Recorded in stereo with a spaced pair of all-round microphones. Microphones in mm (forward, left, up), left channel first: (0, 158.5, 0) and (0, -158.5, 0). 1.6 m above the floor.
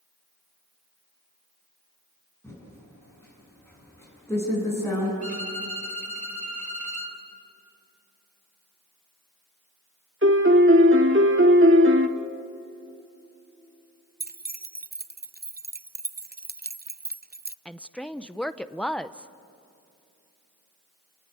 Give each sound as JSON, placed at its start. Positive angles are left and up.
{"t": 2.4, "sound": "typing on a keyboard", "side_deg": 10, "distance_m": 7.5}
{"t": 5.2, "sound": "a violin", "side_deg": 25, "distance_m": 3.5}
{"t": 10.2, "sound": "a piano", "side_deg": -40, "distance_m": 1.4}
{"t": 14.2, "sound": "keys jangling", "side_deg": -30, "distance_m": 0.5}
{"t": 17.6, "sound": "a woman speaking", "side_deg": 5, "distance_m": 0.7}